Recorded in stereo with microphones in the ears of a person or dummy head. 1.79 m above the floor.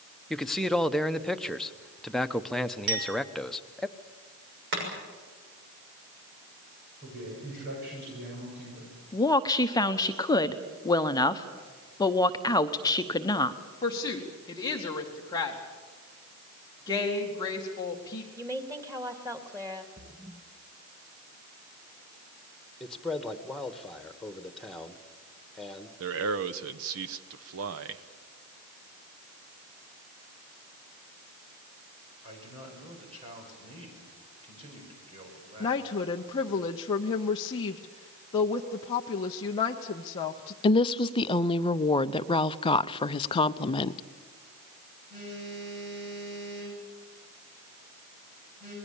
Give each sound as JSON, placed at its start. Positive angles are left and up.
{"t": 0.3, "sound": "a man speaking", "side_deg": 5, "distance_m": 0.8}
{"t": 2.9, "sound": "a clink", "side_deg": -75, "distance_m": 2.5}
{"t": 4.7, "sound": "chopping", "side_deg": -60, "distance_m": 6.0}
{"t": 7.0, "sound": "a man speaking", "side_deg": -60, "distance_m": 8.5}
{"t": 9.1, "sound": "a woman speaking", "side_deg": 20, "distance_m": 0.7}
{"t": 13.8, "sound": "a woman speaking", "side_deg": 15, "distance_m": 2.5}
{"t": 18.4, "sound": "a woman speaking", "side_deg": -15, "distance_m": 2.5}
{"t": 20.0, "sound": "a splash", "side_deg": -20, "distance_m": 0.9}
{"t": 22.8, "sound": "a man speaking", "side_deg": 5, "distance_m": 1.4}
{"t": 26.0, "sound": "a man speaking", "side_deg": -65, "distance_m": 1.0}
{"t": 32.2, "sound": "a man speaking", "side_deg": -35, "distance_m": 6.0}
{"t": 35.6, "sound": "a woman speaking", "side_deg": 20, "distance_m": 0.6}
{"t": 40.6, "sound": "a woman speaking", "side_deg": 25, "distance_m": 0.5}
{"t": 45.1, "sound": "a phone buzzing", "side_deg": -50, "distance_m": 10.0}